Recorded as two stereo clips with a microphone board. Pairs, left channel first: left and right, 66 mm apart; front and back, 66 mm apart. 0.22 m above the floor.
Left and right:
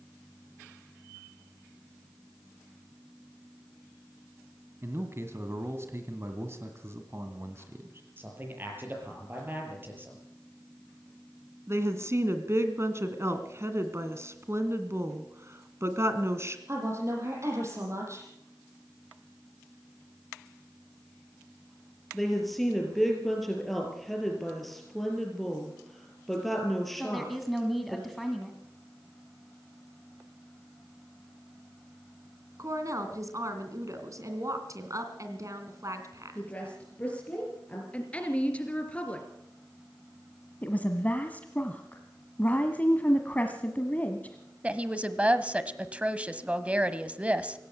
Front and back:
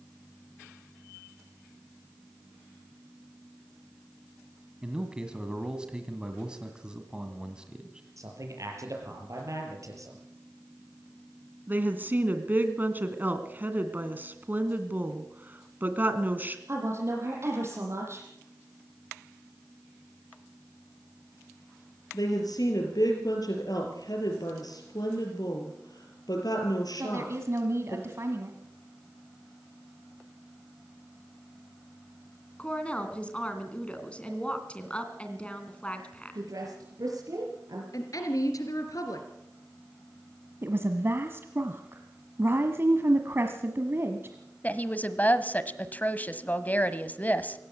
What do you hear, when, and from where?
4.8 s a man speaking: 110° right, 1.9 m
8.2 s a man speaking: 145° right, 6 m
11.7 s a woman speaking: 125° right, 1.9 m
16.7 s a woman speaking: 135° right, 7.5 m
22.1 s a woman speaking: 5° left, 4 m
27.0 s a woman speaking: straight behind, 1.8 m
32.6 s a woman speaking: 70° right, 2.5 m
36.4 s a woman speaking: 160° left, 4.5 m
37.9 s a woman speaking: 20° left, 3 m
40.6 s a woman speaking: 145° left, 1.4 m
44.6 s a woman speaking: 35° right, 1.1 m